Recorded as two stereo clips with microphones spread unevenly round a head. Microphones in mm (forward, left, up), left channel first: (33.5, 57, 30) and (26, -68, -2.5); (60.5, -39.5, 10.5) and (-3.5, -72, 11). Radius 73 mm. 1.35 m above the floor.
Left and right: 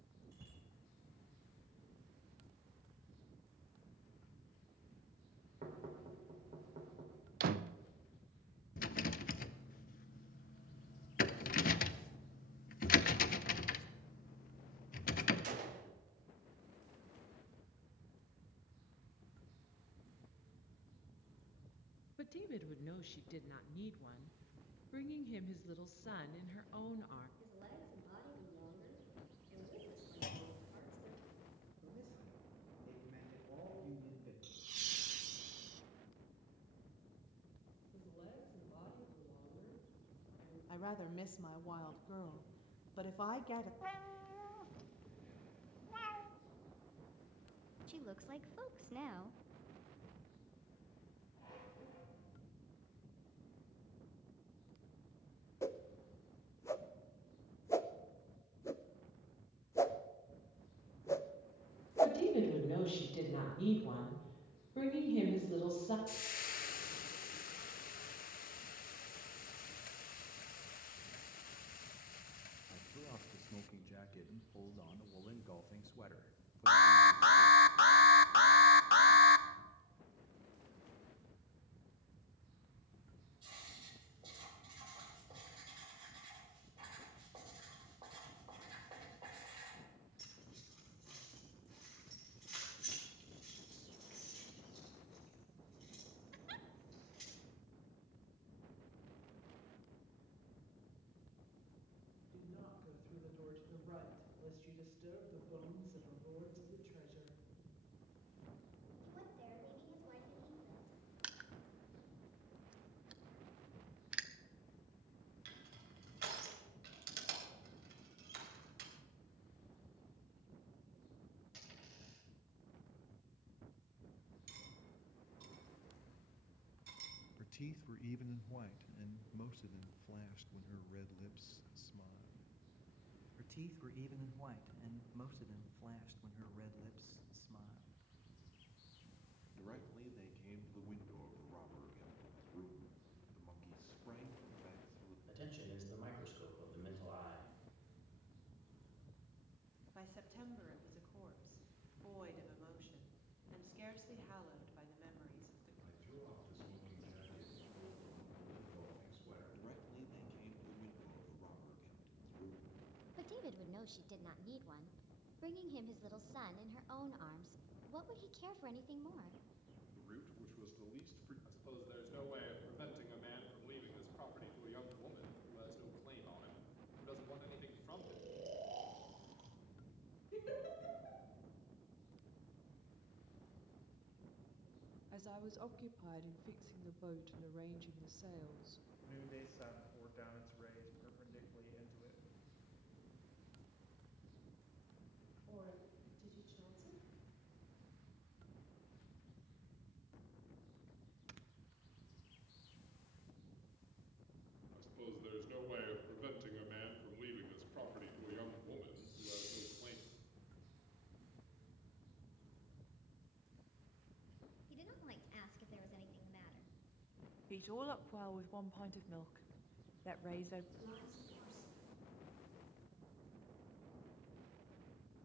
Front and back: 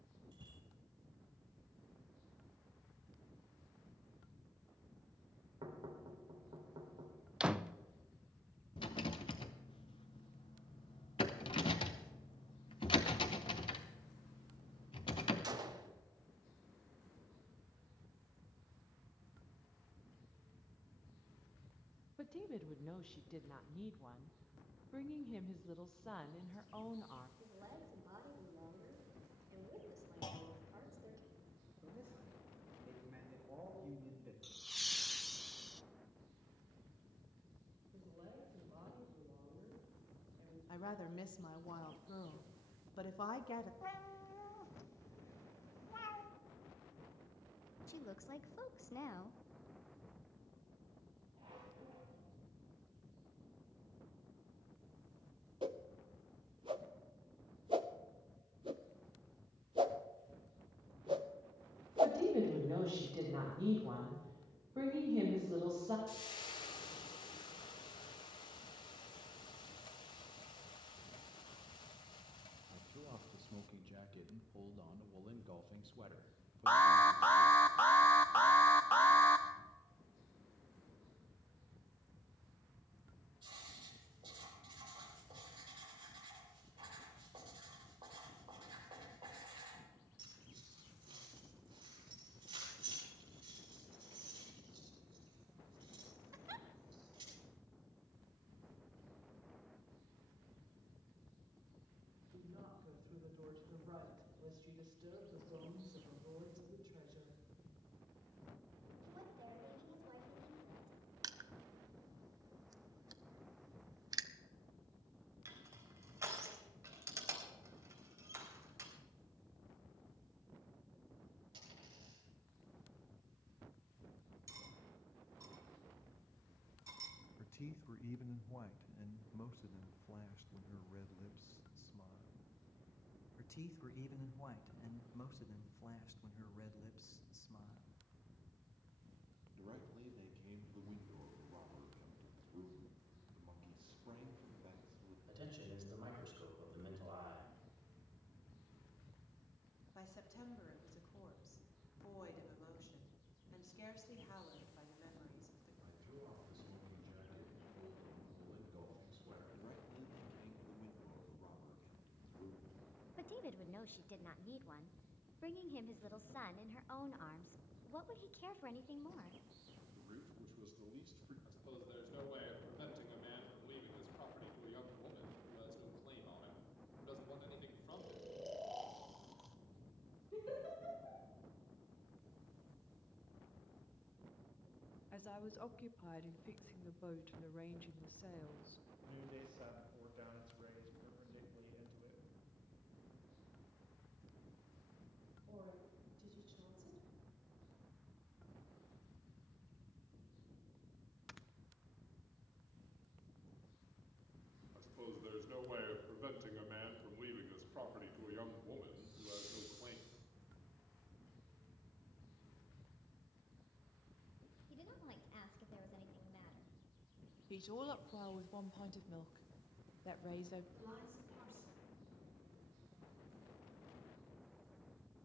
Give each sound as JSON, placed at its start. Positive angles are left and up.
{"t": 0.3, "sound": "a bicycle bell", "azimuth_deg": -165, "distance_m": 7.0}
{"t": 5.6, "sound": "knocking", "azimuth_deg": -145, "distance_m": 3.0}
{"t": 7.4, "sound": "a door slam", "azimuth_deg": -75, "distance_m": 0.6}
{"t": 8.8, "sound": "a rattle", "azimuth_deg": 80, "distance_m": 0.7}
{"t": 15.4, "sound": "a gunshot", "azimuth_deg": -125, "distance_m": 1.6}
{"t": 22.2, "sound": "a woman speaking", "azimuth_deg": 110, "distance_m": 0.7}
{"t": 27.4, "sound": "a woman speaking", "azimuth_deg": -110, "distance_m": 4.5}
{"t": 30.2, "sound": "a clunk", "azimuth_deg": 75, "distance_m": 0.8}
{"t": 31.8, "sound": "a man speaking", "azimuth_deg": -90, "distance_m": 3.0}
{"t": 34.4, "sound": "laughter", "azimuth_deg": -60, "distance_m": 0.5}
{"t": 37.9, "sound": "a woman speaking", "azimuth_deg": 145, "distance_m": 5.0}
{"t": 40.7, "sound": "a woman speaking", "azimuth_deg": 35, "distance_m": 0.9}
{"t": 43.8, "sound": "a cat meowing", "azimuth_deg": 35, "distance_m": 0.9}
{"t": 47.9, "sound": "a woman speaking", "azimuth_deg": -20, "distance_m": 0.6}
{"t": 51.4, "sound": "a squeak", "azimuth_deg": 150, "distance_m": 4.5}
{"t": 55.6, "sound": "a whoosh", "azimuth_deg": 155, "distance_m": 0.5}
{"t": 62.0, "sound": "a woman speaking", "azimuth_deg": 140, "distance_m": 5.5}
{"t": 66.1, "sound": "frying", "azimuth_deg": 70, "distance_m": 0.7}
{"t": 72.7, "sound": "a man speaking", "azimuth_deg": 160, "distance_m": 1.1}
{"t": 76.7, "sound": "an alarm", "azimuth_deg": 100, "distance_m": 0.8}
{"t": 83.4, "sound": "writing", "azimuth_deg": -155, "distance_m": 4.5}
{"t": 90.2, "sound": "keys jangling", "azimuth_deg": 180, "distance_m": 8.0}
{"t": 96.3, "sound": "a giggle", "azimuth_deg": -110, "distance_m": 0.9}
{"t": 102.3, "sound": "a woman speaking", "azimuth_deg": -140, "distance_m": 4.5}
{"t": 109.0, "sound": "a woman speaking", "azimuth_deg": -135, "distance_m": 5.5}
{"t": 111.2, "sound": "crushing", "azimuth_deg": -160, "distance_m": 0.7}
{"t": 115.5, "sound": "crushing", "azimuth_deg": -105, "distance_m": 4.0}
{"t": 121.5, "sound": "a dropped coin", "azimuth_deg": 180, "distance_m": 8.0}
{"t": 124.5, "sound": "cutlery clinking", "azimuth_deg": -115, "distance_m": 2.5}
{"t": 127.4, "sound": "a man speaking", "azimuth_deg": 80, "distance_m": 0.6}
{"t": 133.4, "sound": "a man speaking", "azimuth_deg": -20, "distance_m": 1.4}
{"t": 139.6, "sound": "a man speaking", "azimuth_deg": 170, "distance_m": 2.0}
{"t": 145.3, "sound": "a man speaking", "azimuth_deg": -150, "distance_m": 7.5}
{"t": 149.9, "sound": "a woman speaking", "azimuth_deg": -15, "distance_m": 2.0}
{"t": 155.8, "sound": "a man speaking", "azimuth_deg": -140, "distance_m": 4.0}
{"t": 159.6, "sound": "a man speaking", "azimuth_deg": 55, "distance_m": 2.5}
{"t": 163.2, "sound": "a woman speaking", "azimuth_deg": -35, "distance_m": 1.0}
{"t": 169.9, "sound": "a man speaking", "azimuth_deg": -175, "distance_m": 2.5}
{"t": 171.4, "sound": "a man speaking", "azimuth_deg": 15, "distance_m": 3.5}
{"t": 177.9, "sound": "snoring", "azimuth_deg": -65, "distance_m": 1.9}
{"t": 180.3, "sound": "a giggle", "azimuth_deg": 90, "distance_m": 5.0}
{"t": 185.1, "sound": "a woman speaking", "azimuth_deg": -40, "distance_m": 1.2}
{"t": 189.0, "sound": "a man speaking", "azimuth_deg": 160, "distance_m": 2.0}
{"t": 195.5, "sound": "a woman speaking", "azimuth_deg": -160, "distance_m": 6.5}
{"t": 201.3, "sound": "snoring", "azimuth_deg": -65, "distance_m": 0.8}
{"t": 204.8, "sound": "a man speaking", "azimuth_deg": -105, "distance_m": 3.0}
{"t": 209.0, "sound": "laughter", "azimuth_deg": 125, "distance_m": 4.5}
{"t": 214.7, "sound": "a woman speaking", "azimuth_deg": 65, "distance_m": 1.5}
{"t": 217.5, "sound": "a woman speaking", "azimuth_deg": 15, "distance_m": 0.8}
{"t": 220.7, "sound": "a woman speaking", "azimuth_deg": -95, "distance_m": 4.0}